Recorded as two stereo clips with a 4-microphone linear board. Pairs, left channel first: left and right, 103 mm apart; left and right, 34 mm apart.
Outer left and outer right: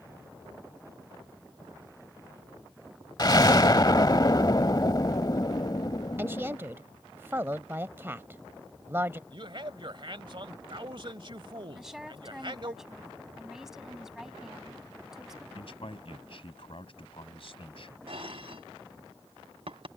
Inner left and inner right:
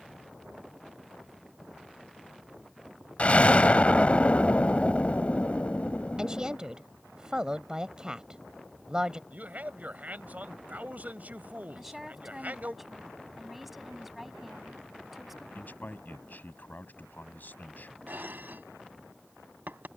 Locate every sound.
3.2 s an explosion: 45° left (ahead or behind)
6.2 s a woman speaking: 25° right (ahead or behind)
9.3 s a man speaking: 55° right (ahead or behind)
11.7 s a woman speaking: 5° right (ahead or behind)
15.6 s a man speaking: 65° left (ahead or behind)
18.1 s dishes clattering: 70° right (ahead or behind)